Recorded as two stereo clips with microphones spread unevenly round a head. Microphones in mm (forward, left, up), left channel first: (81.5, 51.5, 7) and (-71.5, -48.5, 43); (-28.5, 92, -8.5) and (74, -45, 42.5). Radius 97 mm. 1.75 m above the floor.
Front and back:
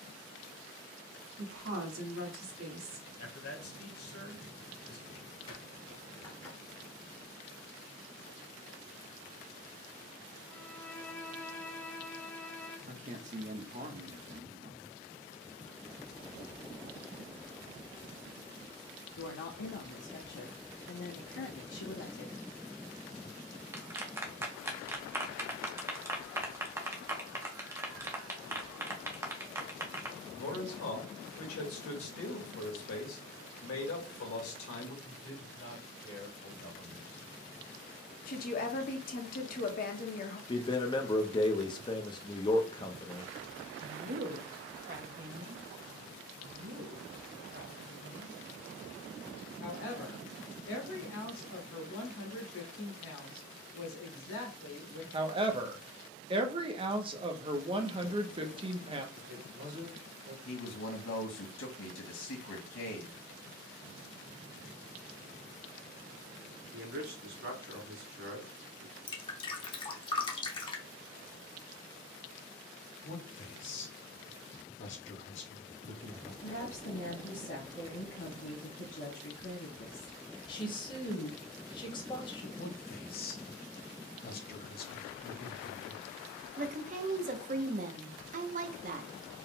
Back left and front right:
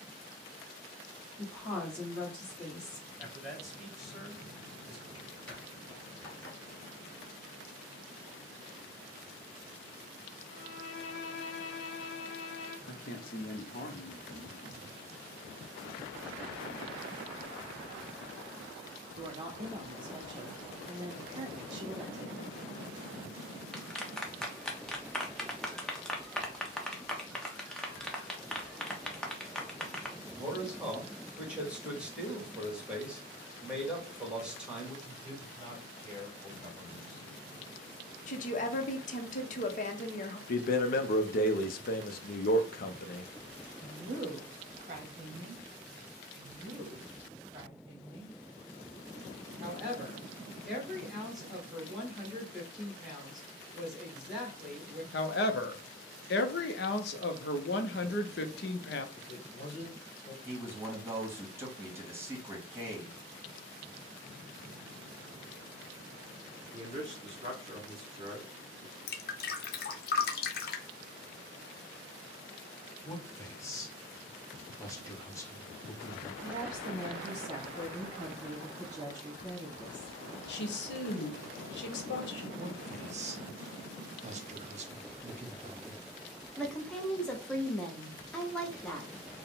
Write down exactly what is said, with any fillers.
We pause and run to space. After that speech, sir, I can't see any harm. You are not in on this venture, and then apparently she relented. Laura's heart, which had stood still for a space, made up for lost time. Did not care for government. Should you ever be tempted to abandon your home? He'd been a member of Daly's famous New York company. Ooh, cried Amy. Ooh. However, every ounce of her one hundred fifteen pounds was exactly. However, every ounce of her one hundred fifteen pounds. It wasn't that he was one of those who took me to the secret cave. He enriched the structure of his church. What face must your husband be looking at? Perhaps the man who sat for a new company with the judge regretted this. She sued. She expostulated. What face must your husband be looking at? The companions are free men. I like that.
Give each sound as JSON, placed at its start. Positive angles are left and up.
{"t": 1.4, "sound": "a woman speaking", "azimuth_deg": -145, "distance_m": 1.5}
{"t": 3.2, "sound": "a man speaking", "azimuth_deg": 30, "distance_m": 2.0}
{"t": 5.1, "sound": "footsteps", "azimuth_deg": 5, "distance_m": 1.9}
{"t": 10.5, "sound": "a violin", "azimuth_deg": 120, "distance_m": 1.0}
{"t": 12.9, "sound": "a man speaking", "azimuth_deg": 180, "distance_m": 0.7}
{"t": 19.2, "sound": "a woman speaking", "azimuth_deg": 10, "distance_m": 0.6}
{"t": 23.7, "sound": "a clap", "azimuth_deg": -115, "distance_m": 0.6}
{"t": 30.4, "sound": "a man speaking", "azimuth_deg": 25, "distance_m": 1.7}
{"t": 35.0, "sound": "a man speaking", "azimuth_deg": 55, "distance_m": 2.0}
{"t": 38.3, "sound": "a woman speaking", "azimuth_deg": 80, "distance_m": 0.8}
{"t": 40.5, "sound": "a man speaking", "azimuth_deg": 100, "distance_m": 0.6}
{"t": 43.8, "sound": "a woman speaking", "azimuth_deg": -105, "distance_m": 1.0}
{"t": 46.4, "sound": "a woman speaking", "azimuth_deg": -120, "distance_m": 1.4}
{"t": 49.6, "sound": "a woman speaking", "azimuth_deg": 35, "distance_m": 2.0}
{"t": 55.1, "sound": "a woman speaking", "azimuth_deg": 165, "distance_m": 0.6}
{"t": 59.1, "sound": "a man speaking", "azimuth_deg": -175, "distance_m": 1.5}
{"t": 60.5, "sound": "a man speaking", "azimuth_deg": 15, "distance_m": 1.8}
{"t": 66.7, "sound": "a man speaking", "azimuth_deg": -120, "distance_m": 1.8}
{"t": 69.1, "sound": "dripping", "azimuth_deg": 100, "distance_m": 0.7}
{"t": 73.0, "sound": "a man speaking", "azimuth_deg": 55, "distance_m": 1.4}
{"t": 76.4, "sound": "a woman speaking", "azimuth_deg": 10, "distance_m": 1.4}
{"t": 80.5, "sound": "a woman speaking", "azimuth_deg": 105, "distance_m": 1.0}
{"t": 82.6, "sound": "a man speaking", "azimuth_deg": -5, "distance_m": 1.0}
{"t": 86.6, "sound": "a woman speaking", "azimuth_deg": -135, "distance_m": 0.6}